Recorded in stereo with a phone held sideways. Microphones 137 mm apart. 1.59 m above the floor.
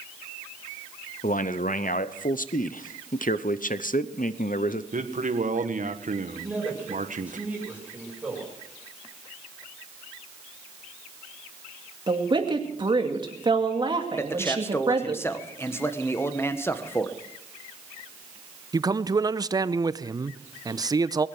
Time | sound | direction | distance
1.2 | a man speaking | 80° left | 0.7 m
4.9 | a man speaking | 70° right (ahead or behind) | 1.4 m
6.4 | a man speaking | 10° right (ahead or behind) | 5.5 m
12.1 | a woman speaking | 35° right (ahead or behind) | 2.5 m
14.2 | a man speaking | 15° left (ahead or behind) | 1.3 m
18.7 | a man speaking | 30° right (ahead or behind) | 0.5 m